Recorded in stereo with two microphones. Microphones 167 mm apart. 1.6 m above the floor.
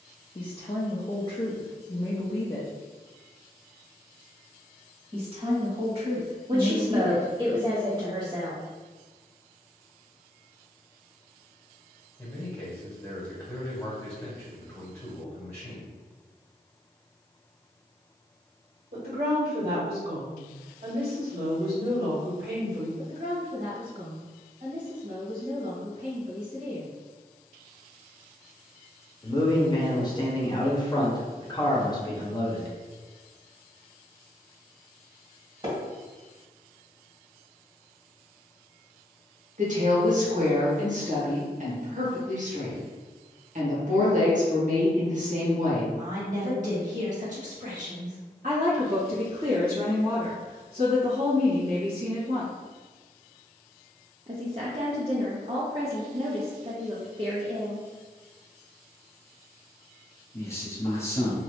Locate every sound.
0.3 s a woman speaking: 30° left (ahead or behind), 0.5 m
5.1 s a woman speaking: 35° right (ahead or behind), 1.5 m
6.5 s a woman speaking: 30° right (ahead or behind), 0.7 m
12.2 s a man speaking: 15° left (ahead or behind), 1.2 m
18.9 s a woman speaking: 70° right (ahead or behind), 1.8 m
23.0 s a woman speaking: 55° right (ahead or behind), 1.9 m
29.2 s a man speaking: 25° left (ahead or behind), 0.8 m
35.6 s a splash: 30° right (ahead or behind), 1.7 m
39.6 s a woman speaking: 50° right (ahead or behind), 1.3 m
46.0 s a woman speaking: 50° right (ahead or behind), 1.6 m
48.4 s a woman speaking: 65° right (ahead or behind), 1.1 m
54.3 s a woman speaking: 35° right (ahead or behind), 0.6 m
60.3 s a man speaking: 15° left (ahead or behind), 1.0 m